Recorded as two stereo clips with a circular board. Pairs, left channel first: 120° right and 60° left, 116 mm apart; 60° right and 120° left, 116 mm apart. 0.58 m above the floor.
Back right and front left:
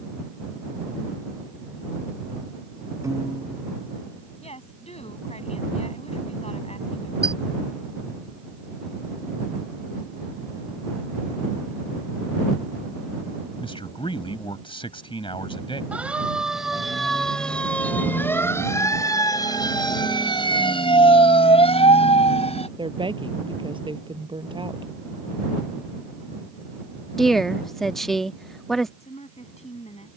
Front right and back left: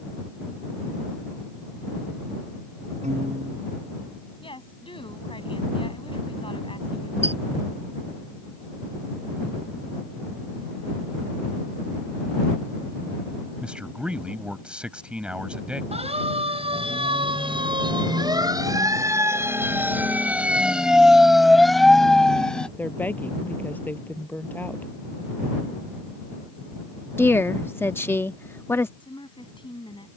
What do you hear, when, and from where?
3.0 s a piano: 120° left
4.4 s a woman speaking: 100° right
7.2 s a squeak: 60° right
13.6 s a man speaking: 160° right
15.9 s a siren: 135° left; by 22.7 s 140° right
22.8 s a woman speaking: 15° left
27.2 s a woman speaking: 35° right
29.0 s a woman speaking: 105° right